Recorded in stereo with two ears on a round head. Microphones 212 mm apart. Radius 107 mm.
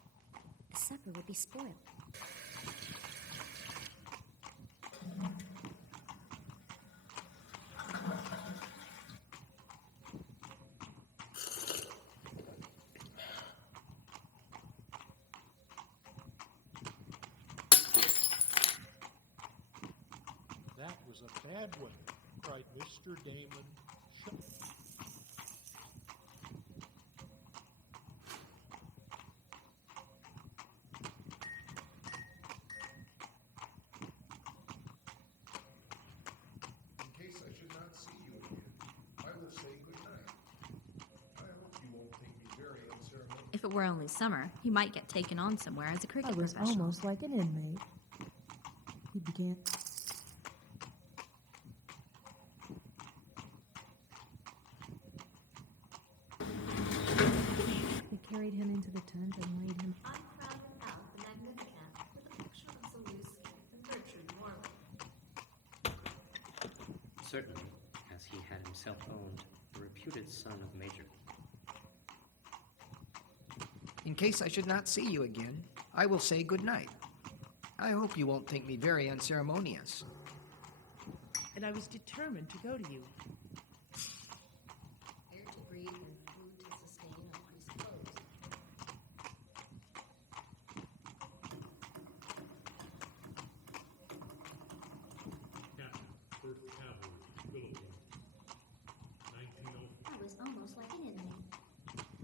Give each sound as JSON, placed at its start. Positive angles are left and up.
{"t": 0.7, "sound": "a woman speaking", "side_deg": -35, "distance_m": 0.9}
{"t": 2.1, "sound": "a running tap", "side_deg": -45, "distance_m": 3.0}
{"t": 4.9, "sound": "a toilet flushing", "side_deg": 55, "distance_m": 1.7}
{"t": 11.3, "sound": "a gasp", "side_deg": 40, "distance_m": 3.0}
{"t": 17.7, "sound": "breaking glass", "side_deg": 25, "distance_m": 1.0}
{"t": 20.8, "sound": "a man speaking", "side_deg": -20, "distance_m": 1.6}
{"t": 24.4, "sound": "a rattle", "side_deg": -65, "distance_m": 7.5}
{"t": 28.2, "sound": "a whoosh", "side_deg": -70, "distance_m": 2.5}
{"t": 31.4, "sound": "a microwave", "side_deg": 20, "distance_m": 4.5}
{"t": 37.0, "sound": "a man speaking", "side_deg": 40, "distance_m": 7.0}
{"t": 43.5, "sound": "a woman speaking", "side_deg": 60, "distance_m": 0.8}
{"t": 46.2, "sound": "a woman speaking", "side_deg": -15, "distance_m": 1.1}
{"t": 49.6, "sound": "a splash", "side_deg": -60, "distance_m": 1.7}
{"t": 56.4, "sound": "a sliding door", "side_deg": 50, "distance_m": 1.4}
{"t": 58.1, "sound": "a woman speaking", "side_deg": -45, "distance_m": 0.8}
{"t": 60.0, "sound": "a woman speaking", "side_deg": -60, "distance_m": 5.0}
{"t": 65.8, "sound": "a squeak", "side_deg": 30, "distance_m": 1.1}
{"t": 67.2, "sound": "a man speaking", "side_deg": 50, "distance_m": 3.0}
{"t": 74.0, "sound": "a man speaking", "side_deg": 75, "distance_m": 0.9}
{"t": 80.0, "sound": "a bicycle bell", "side_deg": 15, "distance_m": 2.5}
{"t": 81.6, "sound": "a woman speaking", "side_deg": 35, "distance_m": 1.1}
{"t": 83.9, "sound": "breaking glass", "side_deg": 70, "distance_m": 8.5}
{"t": 85.3, "sound": "a woman speaking", "side_deg": 65, "distance_m": 6.0}
{"t": 91.5, "sound": "keys jangling", "side_deg": -85, "distance_m": 3.5}
{"t": 95.8, "sound": "a man speaking", "side_deg": 55, "distance_m": 4.0}
{"t": 100.1, "sound": "a woman speaking", "side_deg": 60, "distance_m": 4.0}